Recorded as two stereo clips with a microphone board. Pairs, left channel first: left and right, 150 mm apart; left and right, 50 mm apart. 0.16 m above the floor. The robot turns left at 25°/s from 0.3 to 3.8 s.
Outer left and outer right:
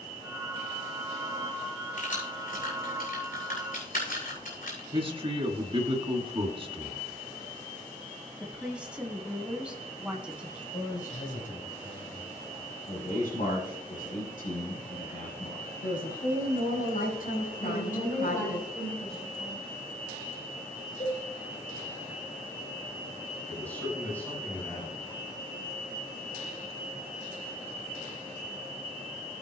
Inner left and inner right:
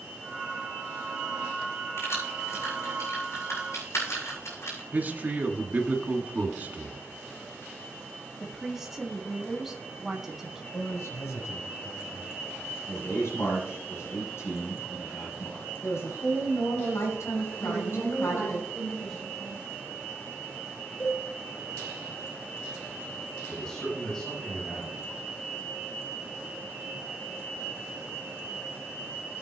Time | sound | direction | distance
2.0 | keys jangling | 60° left (ahead or behind) | 7 m
4.9 | a man speaking | 35° right (ahead or behind) | 1.8 m
8.4 | a woman speaking | 10° right (ahead or behind) | 1.0 m
10.7 | a man speaking | 65° left (ahead or behind) | 5 m
12.9 | a man speaking | 60° left (ahead or behind) | 7 m
15.8 | a woman speaking | 65° left (ahead or behind) | 5.5 m
17.6 | a woman speaking | 5° left (ahead or behind) | 7 m
21.0 | a cowbell | 45° left (ahead or behind) | 4 m
23.5 | a man speaking | 10° left (ahead or behind) | 6.5 m